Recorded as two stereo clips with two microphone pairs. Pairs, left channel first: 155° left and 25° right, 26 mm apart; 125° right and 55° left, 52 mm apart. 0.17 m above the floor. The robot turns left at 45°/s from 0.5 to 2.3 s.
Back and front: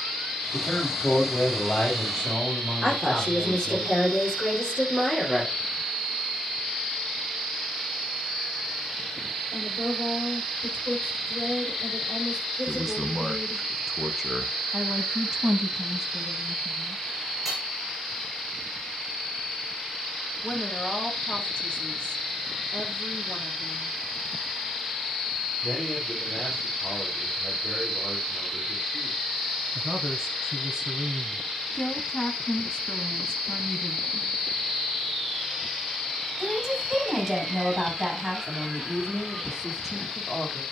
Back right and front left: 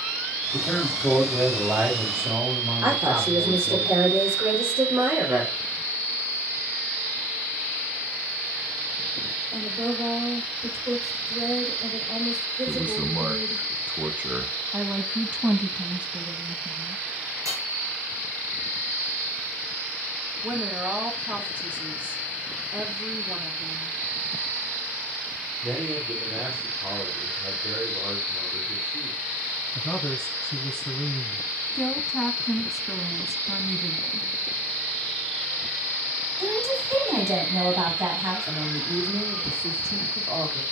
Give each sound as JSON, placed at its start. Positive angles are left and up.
{"t": 0.5, "sound": "a man speaking", "azimuth_deg": 170, "distance_m": 5.0}
{"t": 2.8, "sound": "a woman speaking", "azimuth_deg": 80, "distance_m": 5.0}
{"t": 9.5, "sound": "a woman speaking", "azimuth_deg": 45, "distance_m": 5.0}
{"t": 12.7, "sound": "a man speaking", "azimuth_deg": 55, "distance_m": 1.3}
{"t": 14.7, "sound": "a woman speaking", "azimuth_deg": 15, "distance_m": 1.4}
{"t": 17.4, "sound": "hammering", "azimuth_deg": 55, "distance_m": 3.0}
{"t": 20.4, "sound": "a woman speaking", "azimuth_deg": 110, "distance_m": 2.5}
{"t": 25.6, "sound": "a man speaking", "azimuth_deg": 85, "distance_m": 4.0}
{"t": 29.8, "sound": "a man speaking", "azimuth_deg": -60, "distance_m": 1.1}
{"t": 31.8, "sound": "a woman speaking", "azimuth_deg": 150, "distance_m": 1.1}
{"t": 36.4, "sound": "a woman speaking", "azimuth_deg": 45, "distance_m": 6.0}
{"t": 38.5, "sound": "a woman speaking", "azimuth_deg": 70, "distance_m": 3.5}